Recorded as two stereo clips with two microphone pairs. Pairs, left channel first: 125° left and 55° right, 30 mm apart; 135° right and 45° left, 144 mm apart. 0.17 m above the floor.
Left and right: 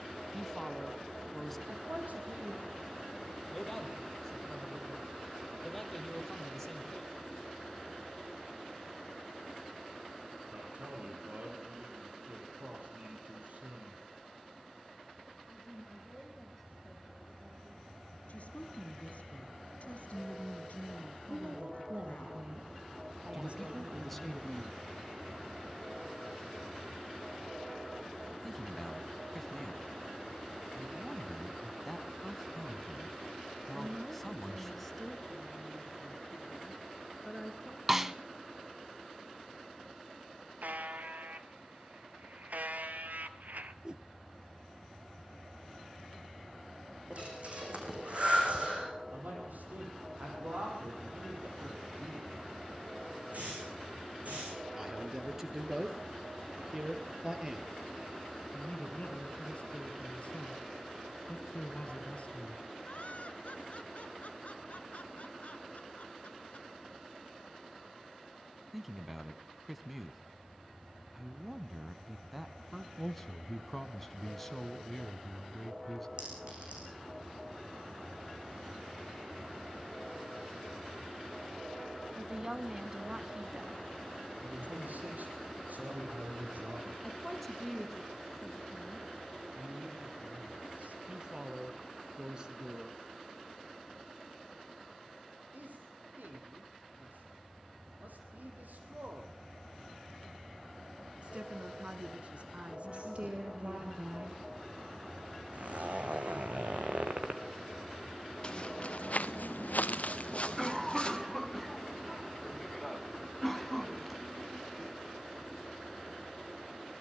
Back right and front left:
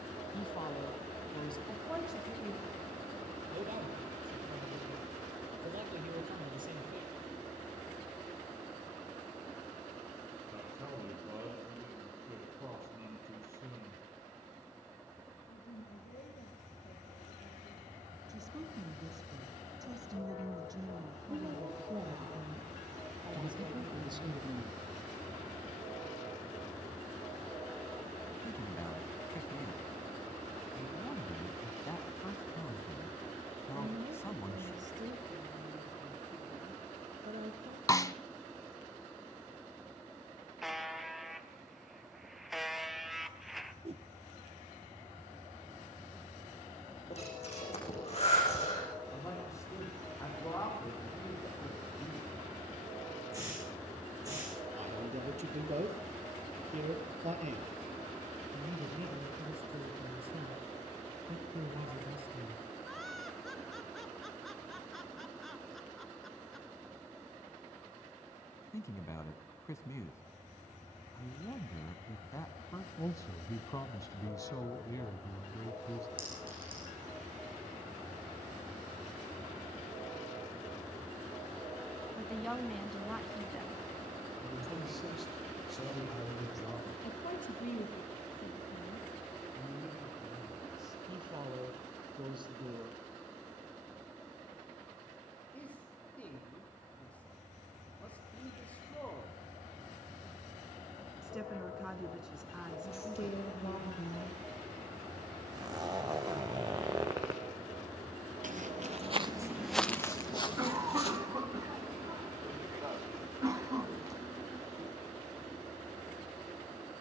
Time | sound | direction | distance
0.3 | a woman speaking | 160° right | 1.5 m
1.7 | a woman speaking | 40° right | 7 m
3.5 | a man speaking | 45° left | 4 m
10.5 | a man speaking | 30° right | 5 m
15.5 | a woman speaking | 145° right | 4.5 m
18.3 | a woman speaking | 100° left | 3.5 m
21.3 | a woman speaking | 10° right | 3.5 m
23.3 | a man speaking | 45° left | 1.3 m
28.4 | a man speaking | 160° right | 1.4 m
33.7 | a woman speaking | 40° left | 3 m
37.9 | a snare drum | 115° right | 0.8 m
40.6 | a buzzer | 45° right | 1.3 m
43.8 | a whoosh | 5° left | 0.8 m
47.1 | breathing | 95° right | 7.5 m
49.1 | a man speaking | 70° right | 8.5 m
53.3 | a hiss | 20° right | 8.5 m
54.8 | a man speaking | 15° left | 3.5 m
58.5 | a man speaking | 85° left | 4 m
62.9 | laughter | 135° left | 2 m
68.7 | a man speaking | 130° right | 1.0 m
73.0 | a man speaking | 160° right | 1.1 m
76.2 | a clink | 10° right | 9.5 m
82.2 | a woman speaking | 50° right | 1.0 m
84.4 | a man speaking | 45° right | 8.5 m
87.0 | a woman speaking | 150° right | 4.5 m
89.6 | a man speaking | 40° right | 4.5 m
91.1 | a woman speaking | 5° right | 2.0 m
95.5 | a man speaking | 55° right | 5.5 m
101.2 | a woman speaking | 40° right | 1.7 m
102.8 | a woman speaking | 95° right | 4.5 m
105.5 | a zipper | 20° right | 1.9 m
108.4 | footsteps | 65° left | 1.6 m
110.3 | a cough | 40° left | 1.5 m